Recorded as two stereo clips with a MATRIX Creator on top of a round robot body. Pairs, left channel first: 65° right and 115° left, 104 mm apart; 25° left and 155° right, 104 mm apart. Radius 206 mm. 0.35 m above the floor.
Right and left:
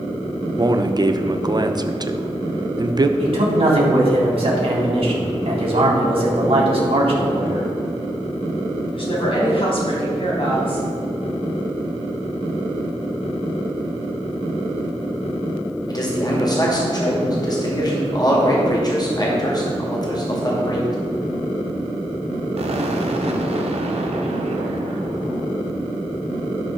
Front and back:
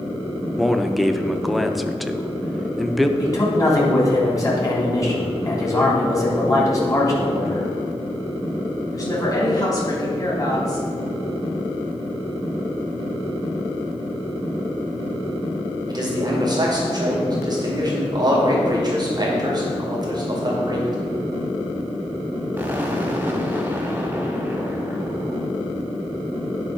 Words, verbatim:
Mona gave him a glance or two, and Billy... He took nothing with him except ammunition, and his army was in the lightest margin order. There's never any housebreaking hereabouts. It is the Anglo-Saxon trait to distinguish all great preachers, actors, and authors of that breed.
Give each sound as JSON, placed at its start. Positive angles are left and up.
{"t": 0.6, "sound": "a man speaking", "azimuth_deg": 115, "distance_m": 0.9}
{"t": 3.2, "sound": "a man speaking", "azimuth_deg": 80, "distance_m": 3.5}
{"t": 8.9, "sound": "a woman speaking", "azimuth_deg": -35, "distance_m": 3.5}
{"t": 15.9, "sound": "a man speaking", "azimuth_deg": -115, "distance_m": 2.5}
{"t": 22.6, "sound": "an explosion", "azimuth_deg": 130, "distance_m": 1.3}